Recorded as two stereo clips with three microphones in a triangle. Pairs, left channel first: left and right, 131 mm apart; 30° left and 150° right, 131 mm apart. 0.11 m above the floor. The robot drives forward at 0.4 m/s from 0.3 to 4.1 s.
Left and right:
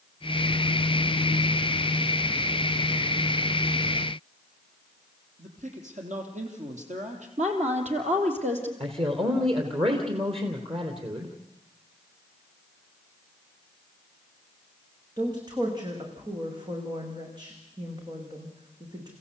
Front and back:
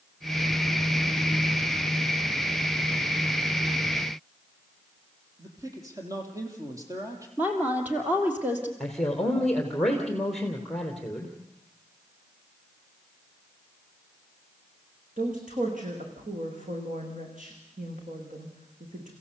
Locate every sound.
5.4 s a man speaking: 90° right, 4 m
7.4 s a woman speaking: 75° right, 3.5 m
8.8 s a man speaking: 60° right, 3 m
15.2 s a woman speaking: 145° right, 6.5 m